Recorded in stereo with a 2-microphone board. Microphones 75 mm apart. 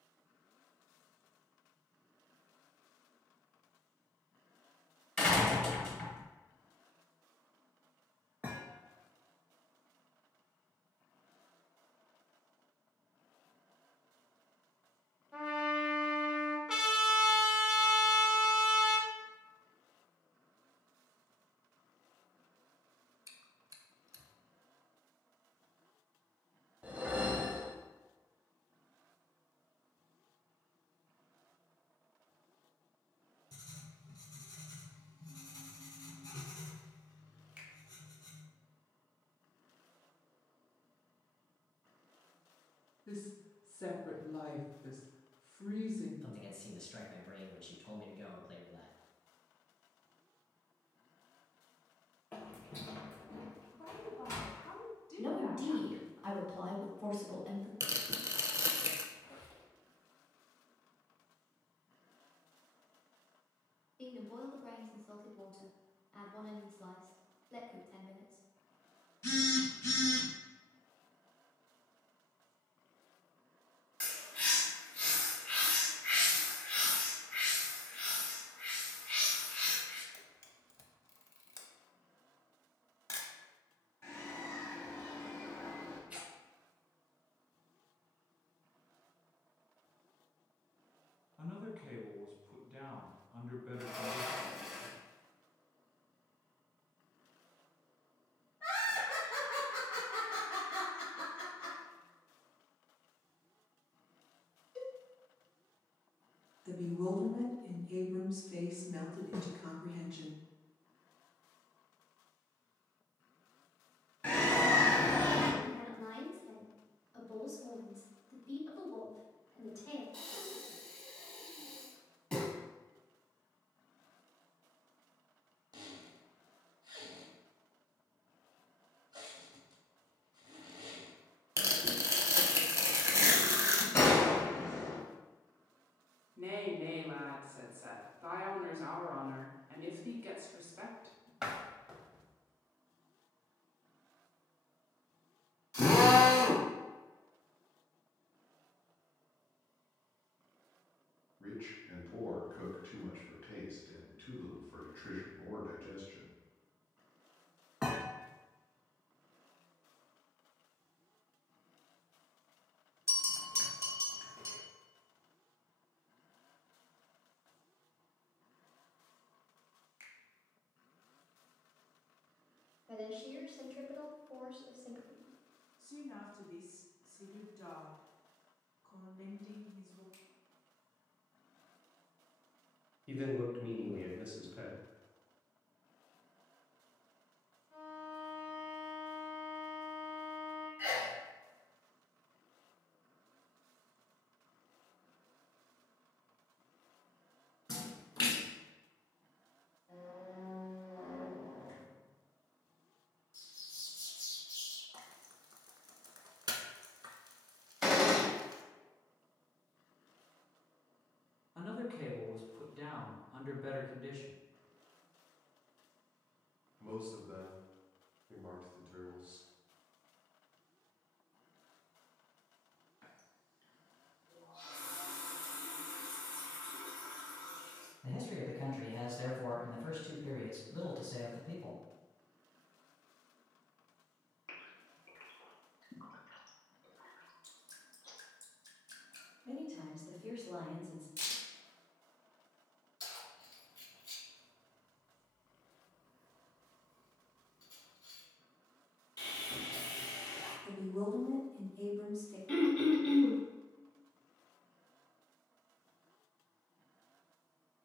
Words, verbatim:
This separate life, this freezing... Something had seemed to strike my brain when she told me to go and play roulette. No, indeed. I reply with forcible emphasis. Evening, boil the brains in salted water. Add one onion slice. Let cook ten minutes. Another cable was put down under better conditions. The bewilderment in Abram's face melted into comprehension. At lion's head, a bull's horns, the feet of a wolf, and the tail. Nay, nay, lad, said Seth, thy honour's our honour, and if thee gets respect. Rich and poor cook too much for taste and too little for nutrition or digestion. By the sheer centripetal force of sympathy. Soon after this, Sigurd died, commending his work. He then looked meaningly at Missus Penn. Another cable was put down under better condition. Most of them, remarked the turtles. The history of the country has, therefore, in the first two periods, little to say of the people. Many times the fierce lions and the bewilderment in Abram's face.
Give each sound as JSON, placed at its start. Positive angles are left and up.
{"t": 5.2, "sound": "a door slam", "side_deg": 15, "distance_m": 1.1}
{"t": 8.4, "sound": "a thud", "side_deg": -25, "distance_m": 0.7}
{"t": 15.3, "sound": "a trumpet", "side_deg": -15, "distance_m": 0.7}
{"t": 16.7, "sound": "a trumpet", "side_deg": -10, "distance_m": 0.5}
{"t": 23.3, "sound": "chewing", "side_deg": -50, "distance_m": 0.5}
{"t": 26.8, "sound": "a whoosh", "side_deg": -20, "distance_m": 0.5}
{"t": 33.5, "sound": "writing", "side_deg": 60, "distance_m": 0.8}
{"t": 37.6, "sound": "a finger snap", "side_deg": -15, "distance_m": 1.0}
{"t": 43.1, "sound": "a woman speaking", "side_deg": 45, "distance_m": 1.3}
{"t": 46.2, "sound": "a man speaking", "side_deg": 10, "distance_m": 1.3}
{"t": 52.3, "sound": "footsteps", "side_deg": 20, "distance_m": 1.1}
{"t": 53.7, "sound": "a woman speaking", "side_deg": 50, "distance_m": 1.9}
{"t": 55.2, "sound": "a woman speaking", "side_deg": -10, "distance_m": 1.9}
{"t": 57.8, "sound": "tearing paper", "side_deg": -45, "distance_m": 0.5}
{"t": 59.1, "sound": "a squeak", "side_deg": 60, "distance_m": 1.4}
{"t": 64.0, "sound": "a woman speaking", "side_deg": 10, "distance_m": 0.9}
{"t": 69.2, "sound": "a phone buzzing", "side_deg": 40, "distance_m": 1.1}
{"t": 74.0, "sound": "a bird", "side_deg": 20, "distance_m": 0.7}
{"t": 80.1, "sound": "a camera shutter", "side_deg": 40, "distance_m": 0.6}
{"t": 84.0, "sound": "a bird", "side_deg": 35, "distance_m": 1.0}
{"t": 86.1, "sound": "tearing paper", "side_deg": -15, "distance_m": 0.9}
{"t": 91.4, "sound": "a man speaking", "side_deg": -15, "distance_m": 1.1}
{"t": 93.7, "sound": "a sliding door", "side_deg": -5, "distance_m": 0.9}
{"t": 98.6, "sound": "laughter", "side_deg": 20, "distance_m": 2.0}
{"t": 104.8, "sound": "a cowbell", "side_deg": 15, "distance_m": 0.9}
{"t": 106.7, "sound": "a woman speaking", "side_deg": -5, "distance_m": 1.9}
{"t": 109.3, "sound": "a snare drum", "side_deg": -40, "distance_m": 1.0}
{"t": 114.2, "sound": "a bird", "side_deg": 25, "distance_m": 0.9}
{"t": 115.6, "sound": "a woman speaking", "side_deg": 45, "distance_m": 1.9}
{"t": 120.1, "sound": "breathing", "side_deg": 15, "distance_m": 0.7}
{"t": 125.7, "sound": "a squeak", "side_deg": -70, "distance_m": 1.1}
{"t": 131.6, "sound": "tearing paper", "side_deg": -45, "distance_m": 0.6}
{"t": 133.9, "sound": "a gunshot", "side_deg": 45, "distance_m": 0.8}
{"t": 136.4, "sound": "a woman speaking", "side_deg": -30, "distance_m": 1.1}
{"t": 141.4, "sound": "a door slam", "side_deg": -10, "distance_m": 1.0}
{"t": 145.7, "sound": "a drill", "side_deg": 40, "distance_m": 1.3}
{"t": 151.4, "sound": "a man speaking", "side_deg": 25, "distance_m": 1.2}
{"t": 157.8, "sound": "a thud", "side_deg": -5, "distance_m": 1.0}
{"t": 163.1, "sound": "a bell", "side_deg": -40, "distance_m": 0.9}
{"t": 170.0, "sound": "a finger snap", "side_deg": -35, "distance_m": 1.0}
{"t": 172.9, "sound": "a woman speaking", "side_deg": -15, "distance_m": 0.9}
{"t": 175.8, "sound": "a woman speaking", "side_deg": 50, "distance_m": 1.9}
{"t": 180.1, "sound": "a finger snap", "side_deg": -40, "distance_m": 1.6}
{"t": 183.1, "sound": "a man speaking", "side_deg": -15, "distance_m": 0.9}
{"t": 187.7, "sound": "a violin", "side_deg": -25, "distance_m": 1.7}
{"t": 190.8, "sound": "a sneeze", "side_deg": -25, "distance_m": 1.2}
{"t": 197.7, "sound": "a splash", "side_deg": 65, "distance_m": 0.9}
{"t": 199.9, "sound": "a squeak", "side_deg": 50, "distance_m": 1.0}
{"t": 203.3, "sound": "a bird", "side_deg": 45, "distance_m": 1.6}
{"t": 204.9, "sound": "frying", "side_deg": -75, "distance_m": 0.6}
{"t": 207.8, "sound": "a gunshot", "side_deg": -5, "distance_m": 1.1}
{"t": 211.6, "sound": "a man speaking", "side_deg": 0, "distance_m": 1.5}
{"t": 216.8, "sound": "a man speaking", "side_deg": -20, "distance_m": 0.9}
{"t": 223.0, "sound": "a running tap", "side_deg": 65, "distance_m": 1.6}
{"t": 228.0, "sound": "a man speaking", "side_deg": 45, "distance_m": 1.7}
{"t": 234.5, "sound": "a gasp", "side_deg": 55, "distance_m": 1.2}
{"t": 237.4, "sound": "dripping", "side_deg": -60, "distance_m": 1.1}
{"t": 239.4, "sound": "a woman speaking", "side_deg": -15, "distance_m": 1.8}
{"t": 241.2, "sound": "a crack", "side_deg": 30, "distance_m": 1.6}
{"t": 243.0, "sound": "keys jangling", "side_deg": 60, "distance_m": 1.7}
{"t": 249.2, "sound": "sawing", "side_deg": 50, "distance_m": 1.3}
{"t": 250.6, "sound": "a woman speaking", "side_deg": 35, "distance_m": 1.6}
{"t": 252.5, "sound": "throat clearing", "side_deg": 10, "distance_m": 1.7}